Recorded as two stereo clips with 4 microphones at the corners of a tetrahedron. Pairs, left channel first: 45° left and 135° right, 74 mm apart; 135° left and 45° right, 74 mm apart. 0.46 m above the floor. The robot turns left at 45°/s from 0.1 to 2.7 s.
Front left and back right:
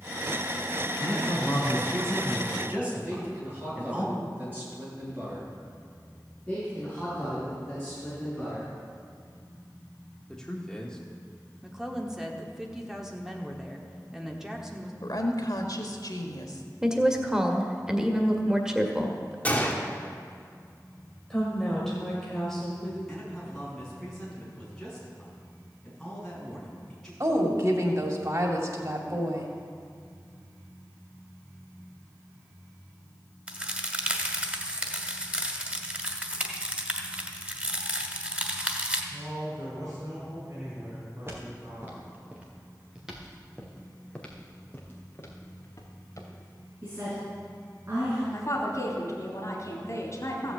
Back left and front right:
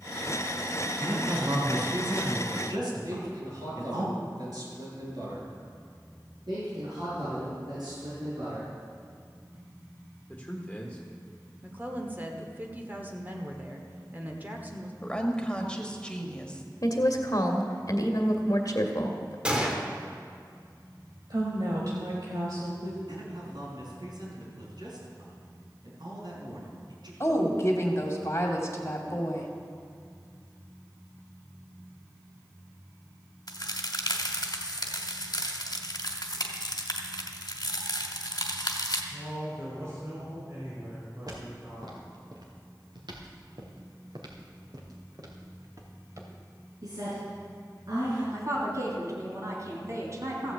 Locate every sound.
1.0 s a man speaking: 15° left, 4 m; by 4.0 s 60° right, 4 m
3.0 s a man speaking: 70° right, 5.5 m
6.5 s a man speaking: 40° right, 6 m
10.3 s a man speaking: 110° left, 1.3 m
11.6 s a woman speaking: 60° right, 1.3 m
15.0 s a woman speaking: 60° left, 1.4 m
16.8 s a woman speaking: 145° left, 1.4 m
19.4 s a gunshot: 10° left, 1.5 m
21.3 s a woman speaking: 40° right, 1.6 m
23.1 s a man speaking: 40° right, 5.5 m
27.2 s a woman speaking: 175° right, 2 m
33.5 s a crack: 155° left, 1.4 m
39.1 s a man speaking: 95° right, 4 m
41.3 s footsteps: 75° right, 3.5 m; by 46.3 s straight ahead, 3.5 m
46.8 s a woman speaking: 75° right, 5 m
48.3 s a woman speaking: straight ahead, 3 m